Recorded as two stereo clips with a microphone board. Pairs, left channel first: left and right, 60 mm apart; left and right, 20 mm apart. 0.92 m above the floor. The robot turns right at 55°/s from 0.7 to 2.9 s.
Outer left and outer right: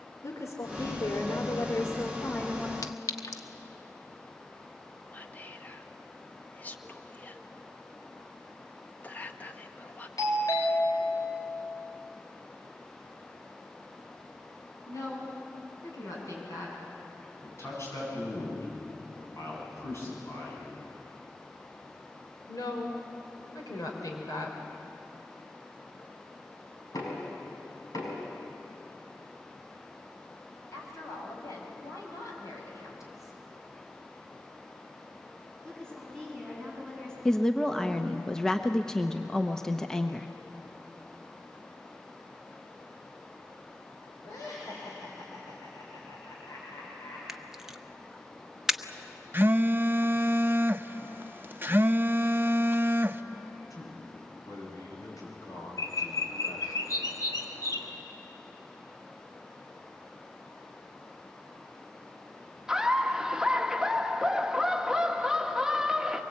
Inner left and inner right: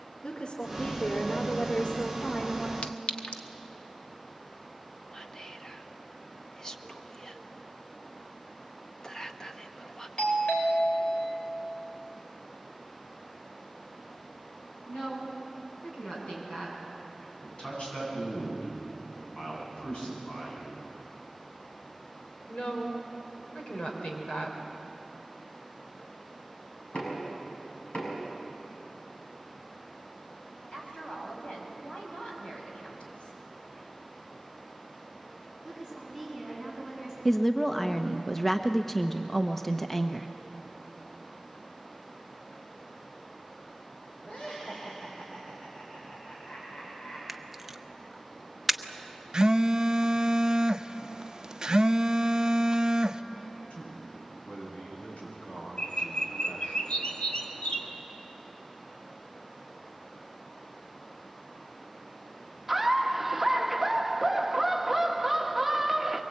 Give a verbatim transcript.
Look, it's so pretty there. Now the weather is so fine. Manera, estudia, trata de nuevo aquí. No, I do not think that. Touch that balloon. I'll crucify you. No, I do not think that. After all, then, why not marry the Countess? Look, it's so pretty here. Now the weather is... His liberal irony was rapidly changing almost into anger.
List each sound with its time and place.
0.2 s a woman speaking: 50° left, 2.5 m; by 2.7 s 160° left, 2.5 m
2.8 s a clink: 80° left, 1.2 m; by 3.4 s 75° left (ahead or behind), 1.2 m
5.1 s whispering: 30° left (ahead or behind), 1.2 m
10.2 s a doorbell: 80° left, 5 m
14.9 s a woman speaking: 55° left (ahead or behind), 7.5 m
17.4 s a man speaking: 45° left (ahead or behind), 9 m
22.5 s a woman speaking: 80° left, 4.5 m
26.9 s knocking: 85° left, 6 m
30.7 s a woman speaking: 60° left (ahead or behind), 6 m
35.6 s a woman speaking: 10° left (ahead or behind), 8.5 m
37.2 s a woman speaking: 10° left (ahead or behind), 0.9 m
44.2 s laughter: 70° left (ahead or behind), 4.5 m
47.3 s a camera shutter: 5° right (ahead or behind), 0.8 m
49.3 s a phone buzzing: 35° right (ahead or behind), 0.5 m
53.7 s a man speaking: 75° left (ahead or behind), 6 m
55.8 s a bird: 70° left (ahead or behind), 1.6 m
62.7 s laughter: 10° right (ahead or behind), 1.3 m